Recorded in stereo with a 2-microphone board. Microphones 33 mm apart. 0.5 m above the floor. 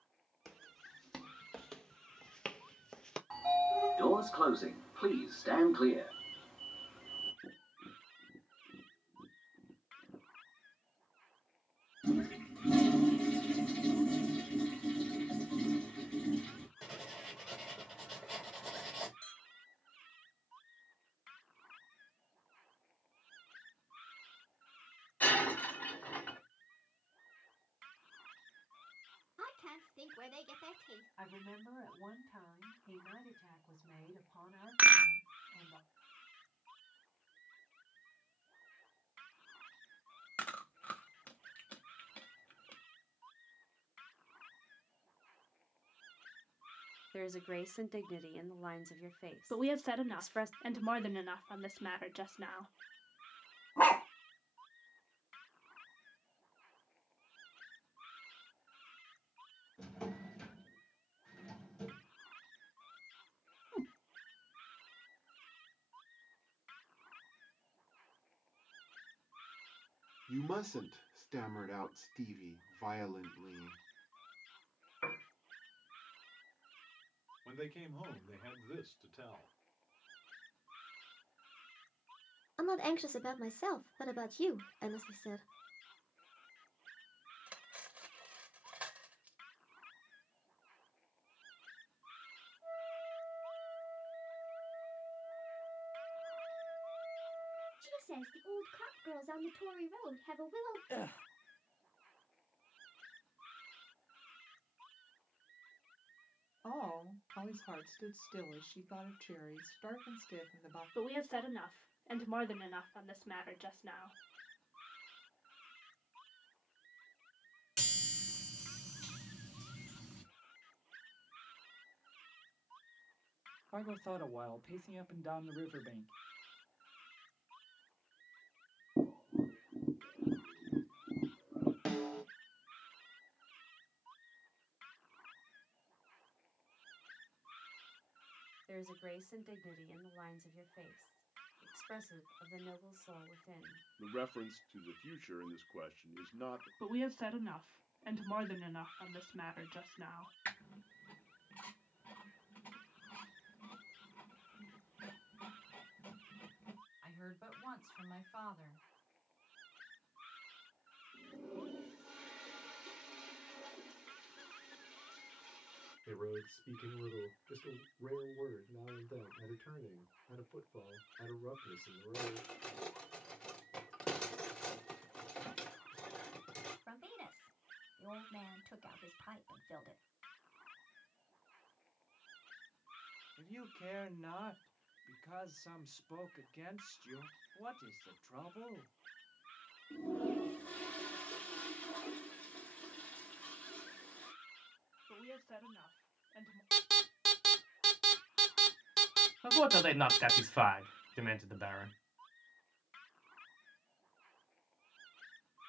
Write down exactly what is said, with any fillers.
Doors closing. Please stand clear. Think where they get their teeth. I remember at one time a night attack was made upon our camp and the There is a grace and dignity in the lines of your face. But we have said enough, expressed and more than enough on this matter just now. You mustn't, stammered out Stevie violently. When they came home, they had this to tell. I'm not anxious about myself, but about you, Annesley said. She says the old cop girls on the Tory Road have a willow... Ugh. Oh, Polly's heart stood still as she thought of Cherry, stark and stiff in the box. But we have said enough, and more than enough on this matter just now. Fargo thought a while, pacing up and down the riverbank. There is a grace and dignity in the lines of your face, expressive of the noble soul within. The reference to the future in this question is not... But we have said enough, and more than enough on this matter just now. I heard but once from my father. They rode, speaking little, just a rare word now and then, at a turning, at a footfall, at a roughness in the road. From Venus. The old man took out his pipe and filled it. If you care not, because some spoke against you, what is the trouble? But we have said enough, and more. Of what are they not satisfied? Demanded the Baron.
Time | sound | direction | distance
0.5 | footsteps | 10° left (ahead or behind) | 1.3 m
3.3 | a sliding door | 10° left (ahead or behind) | 1.2 m
7.4 | tapping | 25° left (ahead or behind) | 1.0 m
12.0 | a toilet flushing | 25° left (ahead or behind) | 3 m
16.8 | writing | centre (ahead or behind) | 3 m
19.2 | a clink | 35° left (ahead or behind) | 2.0 m
25.2 | breaking glass | 60° left (ahead or behind) | 1.5 m
29.4 | a woman speaking | 25° right (ahead or behind) | 1.5 m
31.2 | a woman speaking | 15° left (ahead or behind) | 3.5 m
34.8 | a rattle | 55° right (ahead or behind) | 0.6 m
40.4 | chewing | 50° left (ahead or behind) | 1.2 m
47.1 | a woman speaking | 15° left (ahead or behind) | 0.7 m
49.5 | a woman speaking | 10° right (ahead or behind) | 0.7 m
53.8 | a dog barking | 60° left (ahead or behind) | 1.6 m
59.8 | a drawer | 20° left (ahead or behind) | 1.0 m
63.7 | a cat meowing | 35° left (ahead or behind) | 1.7 m
70.3 | a man speaking | 10° right (ahead or behind) | 1.5 m
75.0 | a piano | 75° left (ahead or behind) | 1.0 m
77.5 | a man speaking | 5° left (ahead or behind) | 1.6 m
82.6 | a woman speaking | 35° left (ahead or behind) | 0.9 m
87.5 | cutlery clinking | 45° right (ahead or behind) | 0.8 m
92.6 | a flute | 35° right (ahead or behind) | 0.5 m
97.8 | a woman speaking | centre (ahead or behind) | 1.2 m
100.9 | a gasp | 75° left (ahead or behind) | 0.5 m
106.6 | a woman speaking | 40° left (ahead or behind) | 1.2 m
111.0 | a woman speaking | 30° left (ahead or behind) | 1.8 m
117.8 | a chime | 10° left (ahead or behind) | 2 m
123.7 | a man speaking | 5° left (ahead or behind) | 1.0 m
129.0 | tapping | 15° left (ahead or behind) | 0.6 m
131.8 | a snare drum | 15° left (ahead or behind) | 2.5 m
138.7 | a woman speaking | 20° right (ahead or behind) | 1.6 m
144.0 | a man speaking | 5° right (ahead or behind) | 0.7 m
146.8 | a woman speaking | 30° right (ahead or behind) | 1.5 m
150.4 | a squeak | 55° left (ahead or behind) | 1.1 m
157.0 | a woman speaking | 5° left (ahead or behind) | 3.5 m
161.1 | a toilet flushing | 15° right (ahead or behind) | 1.3 m
166.1 | a man speaking | 35° left (ahead or behind) | 1.9 m
172.1 | a drawer | 25° left (ahead or behind) | 1.1 m
176.9 | a woman speaking | 30° right (ahead or behind) | 1.2 m
183.4 | a man speaking | 5° left (ahead or behind) | 0.9 m
189.9 | a toilet flushing | 45° left (ahead or behind) | 1.2 m
195.1 | a woman speaking | 15° left (ahead or behind) | 2 m
196.7 | an alarm | 10° left (ahead or behind) | 1.1 m
199.4 | a man speaking | 35° right (ahead or behind) | 1.2 m